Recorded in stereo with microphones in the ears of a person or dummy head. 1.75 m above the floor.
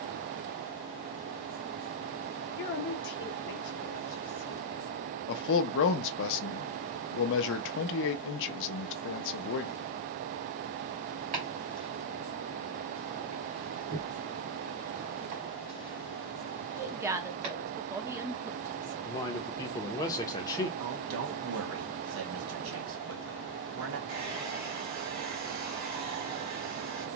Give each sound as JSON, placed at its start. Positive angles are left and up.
{"t": 2.6, "sound": "a woman speaking", "side_deg": 55, "distance_m": 0.7}
{"t": 5.3, "sound": "a man speaking", "side_deg": 65, "distance_m": 0.6}
{"t": 11.3, "sound": "chopping", "side_deg": -30, "distance_m": 1.5}
{"t": 16.8, "sound": "a woman speaking", "side_deg": -15, "distance_m": 0.6}
{"t": 19.1, "sound": "a man speaking", "side_deg": 20, "distance_m": 0.6}
{"t": 20.8, "sound": "a man speaking", "side_deg": -70, "distance_m": 1.3}
{"t": 24.1, "sound": "a hair dryer", "side_deg": -40, "distance_m": 1.7}